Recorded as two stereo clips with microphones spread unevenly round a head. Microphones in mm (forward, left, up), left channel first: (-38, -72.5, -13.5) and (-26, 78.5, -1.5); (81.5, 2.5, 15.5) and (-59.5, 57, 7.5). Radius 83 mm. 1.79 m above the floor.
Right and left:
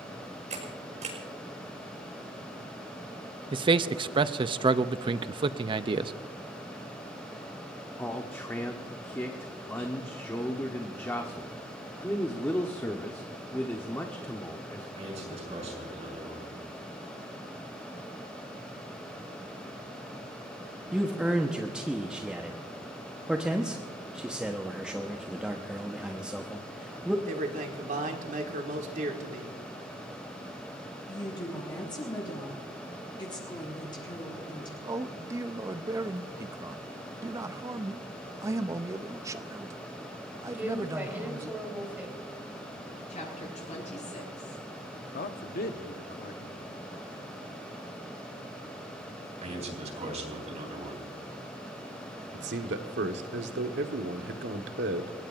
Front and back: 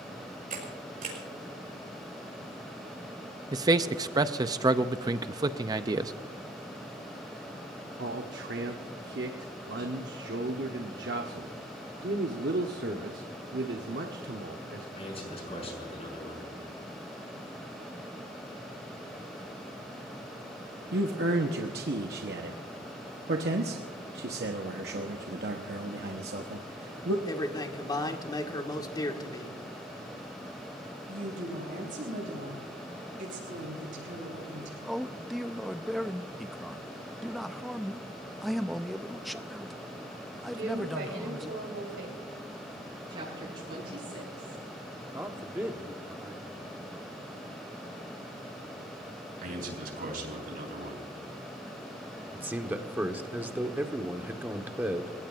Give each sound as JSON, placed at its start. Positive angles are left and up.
{"t": 0.5, "sound": "a camera shutter", "azimuth_deg": 125, "distance_m": 5.5}
{"t": 3.5, "sound": "a man speaking", "azimuth_deg": 105, "distance_m": 0.5}
{"t": 8.0, "sound": "a man speaking", "azimuth_deg": -170, "distance_m": 1.1}
{"t": 15.0, "sound": "a man speaking", "azimuth_deg": 30, "distance_m": 6.0}
{"t": 20.9, "sound": "a man speaking", "azimuth_deg": 165, "distance_m": 1.0}
{"t": 27.2, "sound": "a man speaking", "azimuth_deg": 40, "distance_m": 1.9}
{"t": 31.1, "sound": "a woman speaking", "azimuth_deg": -155, "distance_m": 8.0}
{"t": 34.8, "sound": "a man speaking", "azimuth_deg": 60, "distance_m": 0.6}
{"t": 40.5, "sound": "a woman speaking", "azimuth_deg": 165, "distance_m": 4.0}
{"t": 43.1, "sound": "a woman speaking", "azimuth_deg": -140, "distance_m": 8.0}
{"t": 45.1, "sound": "a man speaking", "azimuth_deg": -120, "distance_m": 1.1}
{"t": 49.4, "sound": "a man speaking", "azimuth_deg": 135, "distance_m": 4.0}
{"t": 52.3, "sound": "a man speaking", "azimuth_deg": 80, "distance_m": 1.4}